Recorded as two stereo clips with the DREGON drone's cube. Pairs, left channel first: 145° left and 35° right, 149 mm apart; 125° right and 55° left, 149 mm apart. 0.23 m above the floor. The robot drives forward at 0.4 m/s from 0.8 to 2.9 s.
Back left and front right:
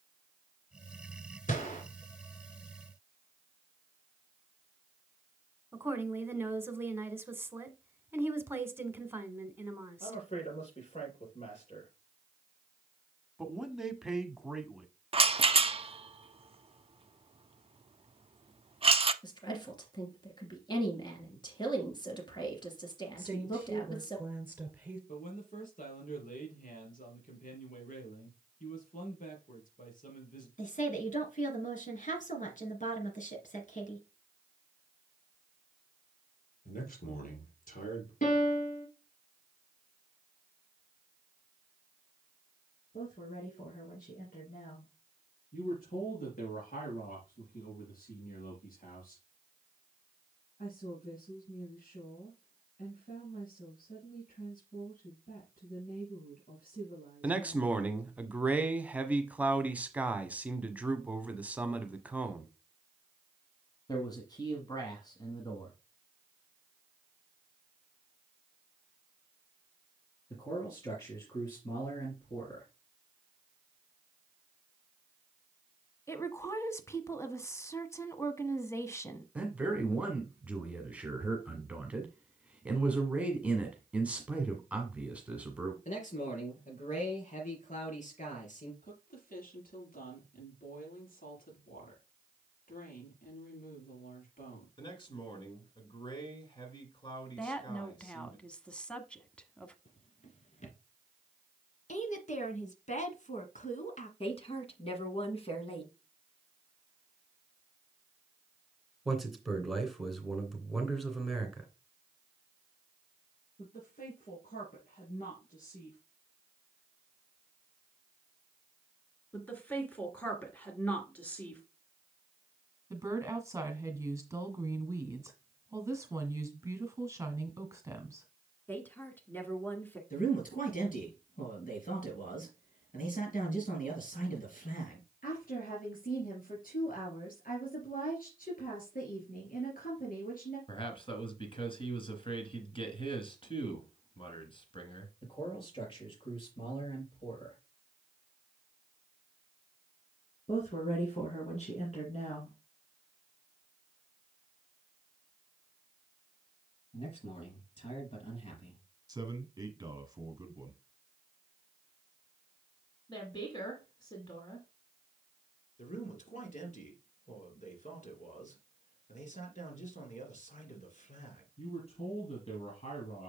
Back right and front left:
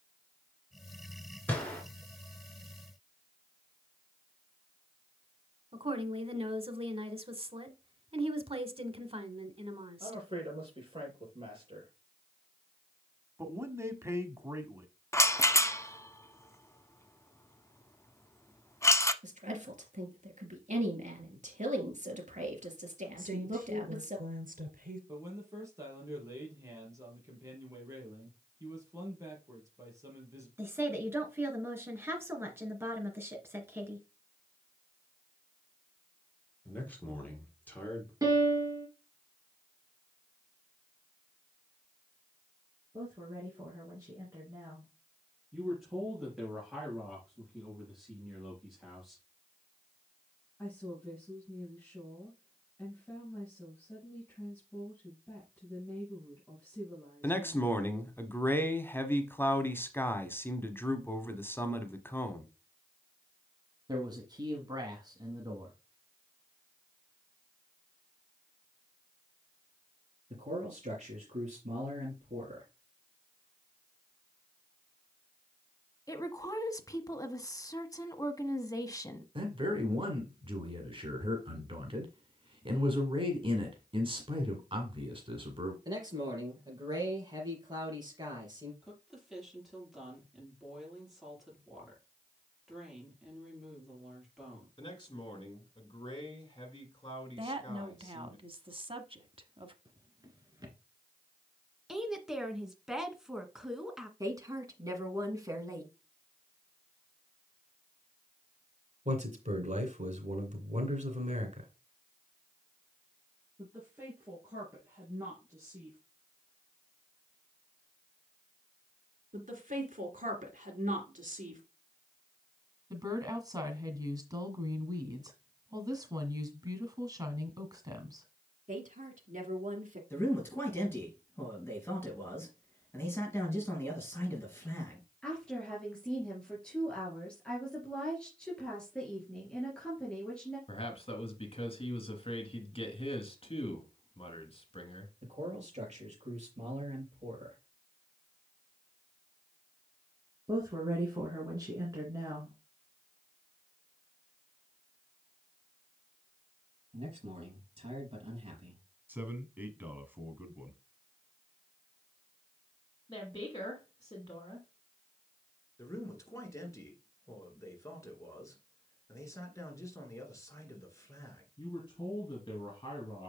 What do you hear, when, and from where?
1.5 s a gunshot: 160° left, 2.5 m
5.7 s a woman speaking: 35° left, 1.2 m
10.0 s a man speaking: 105° left, 5 m
13.4 s a man speaking: 45° left, 1.1 m
15.1 s a rattle: 60° right, 0.5 m
19.2 s a woman speaking: 85° left, 3 m
23.2 s a woman speaking: 45° left, 3 m
25.1 s a man speaking: 125° left, 4 m
30.6 s a woman speaking: 130° left, 3 m
36.6 s a man speaking: 155° left, 3.5 m
38.2 s a piano: 120° left, 3.5 m
42.9 s a woman speaking: 125° left, 3.5 m
45.5 s a man speaking: 145° left, 4 m
50.6 s a woman speaking: 160° left, 4.5 m
57.2 s a man speaking: 90° right, 1.0 m
63.9 s a man speaking: 100° left, 1.4 m
70.3 s a man speaking: 85° left, 3 m
76.1 s a woman speaking: 160° right, 1.1 m
79.3 s a man speaking: 40° left, 1.4 m
85.8 s a man speaking: 115° left, 4 m
88.8 s a woman speaking: 145° left, 5.5 m
94.8 s a man speaking: 170° right, 2.5 m
97.4 s a woman speaking: 70° left, 1.3 m
99.8 s a drawer: 120° left, 1.5 m
101.9 s a woman speaking: 140° left, 1.5 m
104.2 s a woman speaking: 115° left, 2.0 m
109.0 s a man speaking: 55° left, 2.5 m
113.6 s a woman speaking: 130° left, 3 m
119.3 s a woman speaking: 70° left, 3 m
122.9 s a woman speaking: 15° left, 1.7 m
128.7 s a woman speaking: 70° left, 2 m
130.1 s a man speaking: 160° left, 4.5 m
135.2 s a woman speaking: 150° left, 3.5 m
140.7 s a man speaking: 165° right, 2 m
145.2 s a man speaking: 100° left, 4.5 m
150.5 s a woman speaking: 115° left, 2 m
156.9 s a man speaking: 100° left, 4.5 m
159.1 s a man speaking: 10° right, 1.4 m
163.1 s a woman speaking: 175° right, 2 m
165.8 s a man speaking: 170° left, 2.5 m
171.6 s a man speaking: straight behind, 2.5 m